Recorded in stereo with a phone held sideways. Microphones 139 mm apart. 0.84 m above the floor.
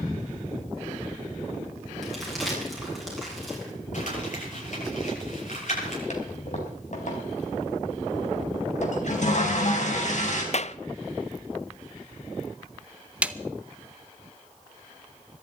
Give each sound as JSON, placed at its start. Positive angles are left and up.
{"t": 2.0, "sound": "crumpling", "side_deg": 0, "distance_m": 9.0}
{"t": 3.9, "sound": "crumpling", "side_deg": 65, "distance_m": 9.0}
{"t": 6.1, "sound": "a toilet flushing", "side_deg": 60, "distance_m": 4.0}
{"t": 10.5, "sound": "a clap", "side_deg": 55, "distance_m": 0.6}
{"t": 13.2, "sound": "a snare drum", "side_deg": -10, "distance_m": 0.8}